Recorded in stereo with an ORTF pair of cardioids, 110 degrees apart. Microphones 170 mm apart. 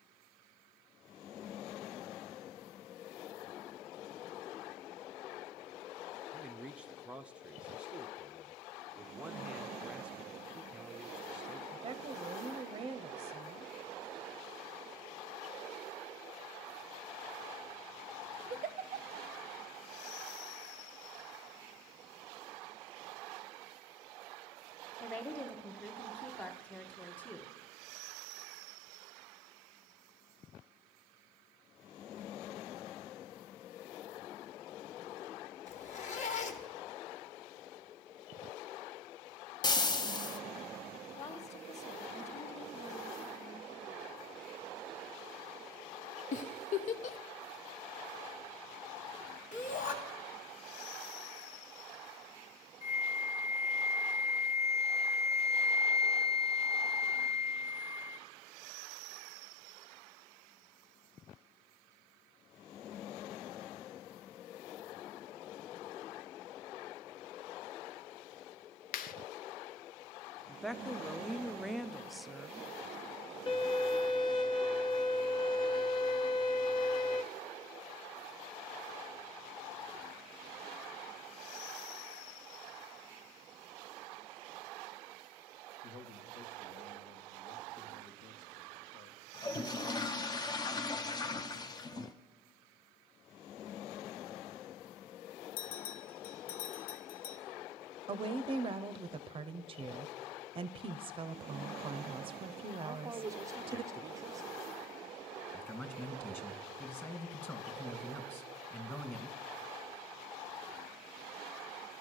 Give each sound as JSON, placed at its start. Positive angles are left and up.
{"t": 6.3, "sound": "a man speaking", "azimuth_deg": -5, "distance_m": 0.7}
{"t": 11.7, "sound": "a woman speaking", "azimuth_deg": -30, "distance_m": 0.8}
{"t": 18.5, "sound": "a giggle", "azimuth_deg": -50, "distance_m": 0.8}
{"t": 25.0, "sound": "a woman speaking", "azimuth_deg": 10, "distance_m": 1.4}
{"t": 35.7, "sound": "a zipper", "azimuth_deg": 50, "distance_m": 1.4}
{"t": 39.6, "sound": "frying", "azimuth_deg": 25, "distance_m": 0.8}
{"t": 41.2, "sound": "a woman speaking", "azimuth_deg": 45, "distance_m": 1.4}
{"t": 46.3, "sound": "a giggle", "azimuth_deg": 50, "distance_m": 0.7}
{"t": 49.5, "sound": "a shout", "azimuth_deg": 55, "distance_m": 1.6}
{"t": 52.8, "sound": "a flute", "azimuth_deg": 45, "distance_m": 1.2}
{"t": 68.9, "sound": "a clap", "azimuth_deg": 65, "distance_m": 0.6}
{"t": 70.5, "sound": "a woman speaking", "azimuth_deg": 0, "distance_m": 0.6}
{"t": 73.5, "sound": "a violin", "azimuth_deg": 30, "distance_m": 0.6}
{"t": 85.8, "sound": "a man speaking", "azimuth_deg": 65, "distance_m": 1.6}
{"t": 89.3, "sound": "a toilet flushing", "azimuth_deg": 25, "distance_m": 0.7}
{"t": 95.6, "sound": "a bell", "azimuth_deg": 70, "distance_m": 0.7}
{"t": 98.1, "sound": "a woman speaking", "azimuth_deg": -35, "distance_m": 0.7}
{"t": 102.8, "sound": "a man speaking", "azimuth_deg": -20, "distance_m": 0.6}
{"t": 105.5, "sound": "a man speaking", "azimuth_deg": 10, "distance_m": 1.7}